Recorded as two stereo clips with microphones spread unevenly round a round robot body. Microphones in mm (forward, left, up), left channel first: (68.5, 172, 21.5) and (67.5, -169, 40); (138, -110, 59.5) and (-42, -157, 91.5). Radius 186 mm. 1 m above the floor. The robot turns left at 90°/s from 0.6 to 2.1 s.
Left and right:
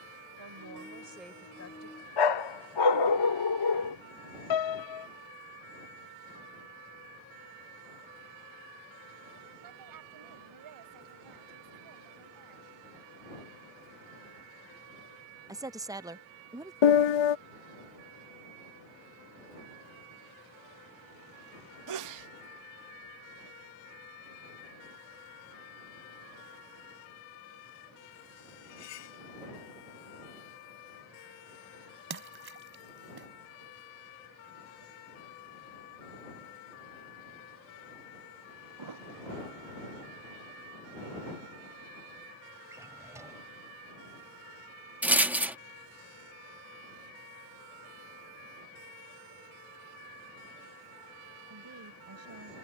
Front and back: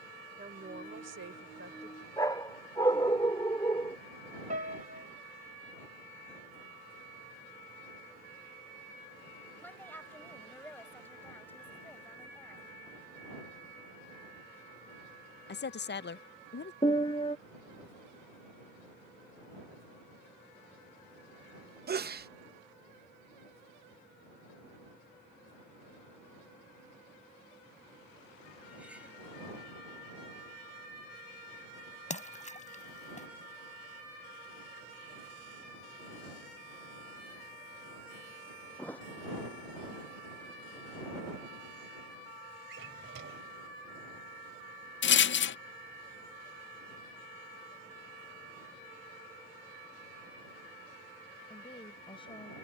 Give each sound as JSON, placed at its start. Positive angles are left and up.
{"t": 0.4, "sound": "a woman speaking", "azimuth_deg": -125}
{"t": 2.2, "sound": "a dog barking", "azimuth_deg": 100}
{"t": 4.5, "sound": "a piano", "azimuth_deg": 130}
{"t": 9.6, "sound": "a woman speaking", "azimuth_deg": -65}
{"t": 15.5, "sound": "a woman speaking", "azimuth_deg": -10}
{"t": 16.8, "sound": "a piano", "azimuth_deg": 90}
{"t": 21.9, "sound": "a sneeze", "azimuth_deg": -130}
{"t": 28.6, "sound": "cutlery clinking", "azimuth_deg": 110}
{"t": 32.1, "sound": "a splash", "azimuth_deg": -35}
{"t": 38.8, "sound": "a thud", "azimuth_deg": -70}
{"t": 42.7, "sound": "a drawer", "azimuth_deg": -170}
{"t": 45.0, "sound": "a rattle", "azimuth_deg": -5}
{"t": 51.5, "sound": "a woman speaking", "azimuth_deg": -50}